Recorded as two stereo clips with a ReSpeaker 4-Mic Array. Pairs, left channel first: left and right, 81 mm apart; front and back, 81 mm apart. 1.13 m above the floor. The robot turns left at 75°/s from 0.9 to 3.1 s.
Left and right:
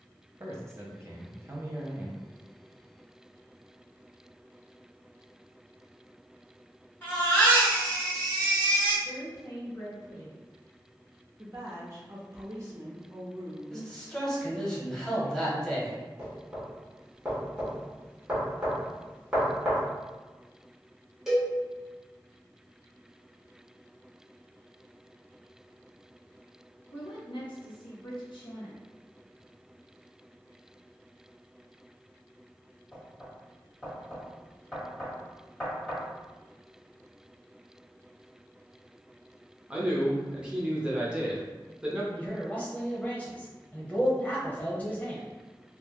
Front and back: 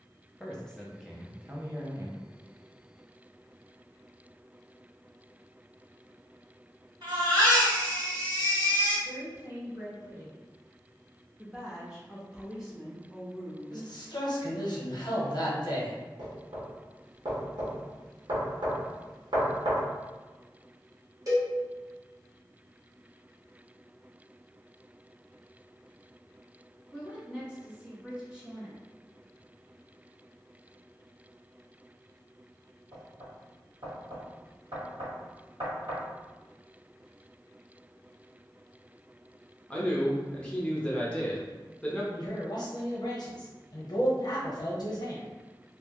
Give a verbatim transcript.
First, said the king, tell me your name. Very plain bread pudding. The badge of policeman O'Roon. His distress condition held that day. We went next to see Bridget Shannon. I knew, and he knew that I did, that no... He heard a rustling in the branches, and a golden apple fell into his hand.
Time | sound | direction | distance
0.4 | a man speaking | 75° right | 0.5 m
7.0 | a baby crying | 160° left | 1.2 m
9.1 | a woman speaking | 130° left | 1.2 m
11.4 | a woman speaking | 100° right | 0.6 m
13.7 | a man speaking | 10° left | 0.8 m
16.2 | knocking | 165° right | 0.8 m
21.3 | a cowbell | 175° right | 0.8 m
26.9 | a woman speaking | 100° left | 0.8 m
32.9 | knocking | 165° left | 1.4 m
39.7 | a man speaking | 35° right | 0.6 m
42.1 | a man speaking | 20° left | 0.9 m